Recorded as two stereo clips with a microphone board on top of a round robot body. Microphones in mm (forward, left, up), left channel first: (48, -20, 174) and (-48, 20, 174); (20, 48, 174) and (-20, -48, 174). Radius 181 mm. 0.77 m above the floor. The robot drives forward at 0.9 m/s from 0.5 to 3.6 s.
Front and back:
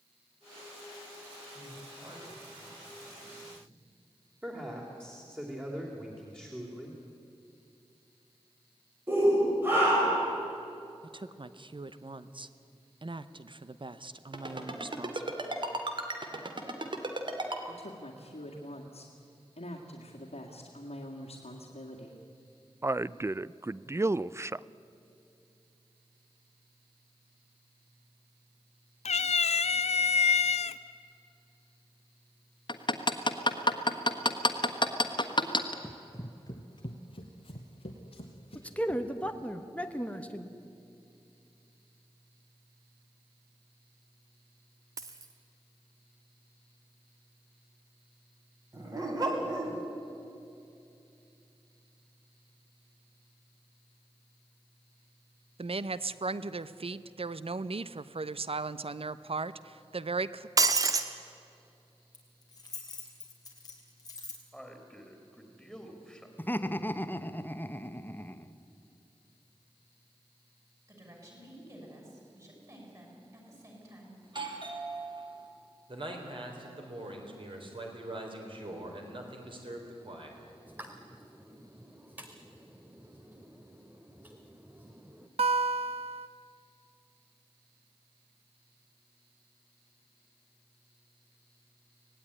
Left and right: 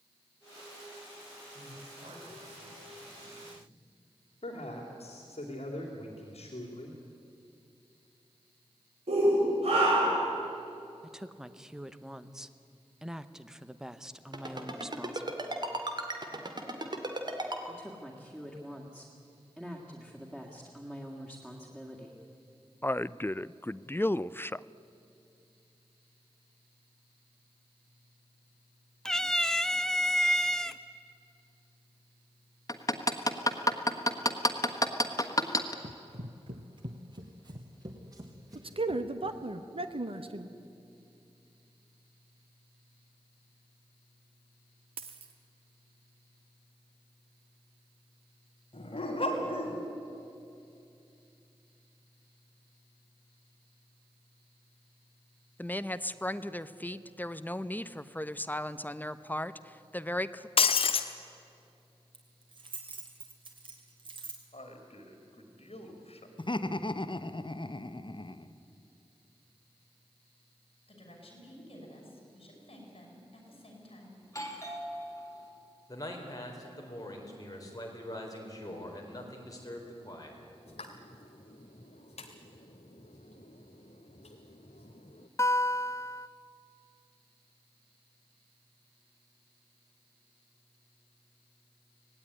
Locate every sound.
1.6 s a woman speaking: 140° right, 4 m; by 3.8 s 150° right, 5.5 m
4.4 s a man speaking: 85° left, 3 m
9.1 s a shout: 135° right, 4 m
11.0 s a woman speaking: 165° left, 1.1 m
14.3 s a ringtone: 160° right, 2 m
17.7 s a woman speaking: 25° right, 2 m
22.8 s a man speaking: 120° left, 0.6 m
29.1 s a cat meowing: 15° right, 0.5 m
32.7 s hammering: 15° left, 1.5 m
35.8 s running footsteps: 105° right, 0.9 m; by 39.3 s 55° right, 3.5 m
38.5 s a man speaking: 100° right, 1.4 m
45.0 s a dropped coin: 145° right, 0.5 m
48.7 s a dog barking: 105° left, 3 m
55.6 s a woman speaking: 140° left, 0.8 m
60.6 s breaking glass: 100° left, 0.8 m
62.1 s keys jangling: 75° right, 3 m
64.5 s a man speaking: 70° left, 3 m
66.4 s laughter: 45° left, 1.1 m
70.9 s a woman speaking: 100° left, 6.5 m
74.2 s a doorbell: 125° left, 3 m
75.9 s a man speaking: 120° left, 4 m
80.7 s a pop: 85° left, 0.6 m
85.4 s a guitar: 130° left, 0.5 m